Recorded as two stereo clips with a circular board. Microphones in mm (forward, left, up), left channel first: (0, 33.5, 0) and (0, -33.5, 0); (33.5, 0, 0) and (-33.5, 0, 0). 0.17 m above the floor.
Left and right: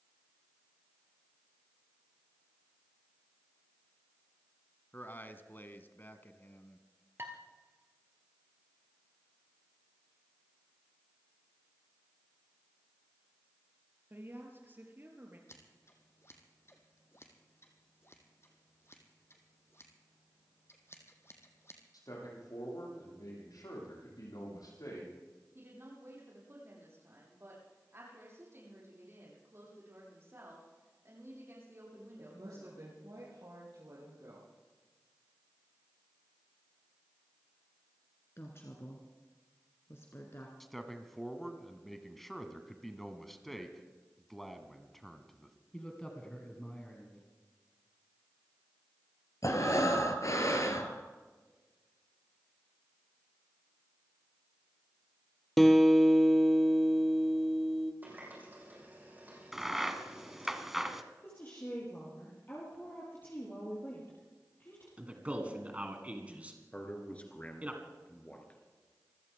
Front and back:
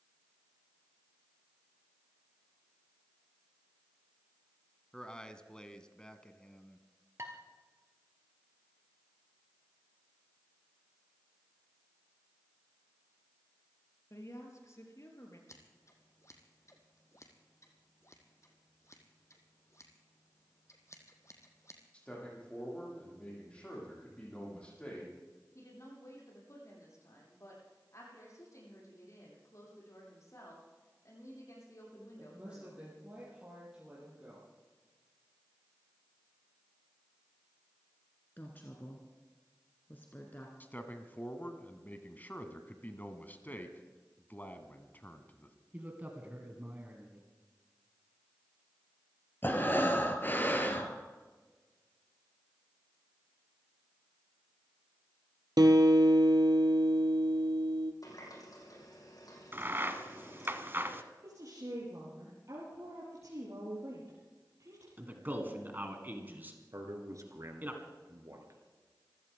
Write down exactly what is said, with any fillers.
Her eyes blazed back at him. But he asks if you ever ran. Stepping forward and making sure there could be no mistake. He did not wait for the footman this time, but after assisting her to get in, closed the door himself and leaned against the open It window for a must have been moment. quite hard to let him go. No trouble, whispered Doctor Stepping forward and making sure there could be no mistake, Gladwin turned to the... He looked up at her admiringly. Just a shade longer. I will pour out the tea while we wait. Do you take... And the gulf into our ages. Ardo was grim Enough. and white.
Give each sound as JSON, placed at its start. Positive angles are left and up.
{"t": 4.9, "sound": "a man speaking", "azimuth_deg": 70, "distance_m": 1.1}
{"t": 7.2, "sound": "dishes clattering", "azimuth_deg": -135, "distance_m": 2.5}
{"t": 14.1, "sound": "a woman speaking", "azimuth_deg": -35, "distance_m": 4.5}
{"t": 15.5, "sound": "scissors", "azimuth_deg": 40, "distance_m": 2.0}
{"t": 21.9, "sound": "a man speaking", "azimuth_deg": 75, "distance_m": 7.5}
{"t": 25.6, "sound": "a woman speaking", "azimuth_deg": -40, "distance_m": 8.5}
{"t": 32.2, "sound": "a woman speaking", "azimuth_deg": -105, "distance_m": 5.5}
{"t": 38.4, "sound": "a woman speaking", "azimuth_deg": 55, "distance_m": 1.8}
{"t": 40.6, "sound": "a man speaking", "azimuth_deg": 5, "distance_m": 1.5}
{"t": 45.7, "sound": "a man speaking", "azimuth_deg": 150, "distance_m": 1.9}
{"t": 49.4, "sound": "breathing", "azimuth_deg": 60, "distance_m": 1.6}
{"t": 55.6, "sound": "a guitar", "azimuth_deg": 175, "distance_m": 1.6}
{"t": 58.0, "sound": "a running tap", "azimuth_deg": -25, "distance_m": 6.0}
{"t": 59.5, "sound": "a crack", "azimuth_deg": -170, "distance_m": 1.1}
{"t": 61.2, "sound": "a woman speaking", "azimuth_deg": 150, "distance_m": 5.0}
{"t": 65.0, "sound": "a man speaking", "azimuth_deg": -145, "distance_m": 2.0}
{"t": 66.7, "sound": "a man speaking", "azimuth_deg": 155, "distance_m": 2.5}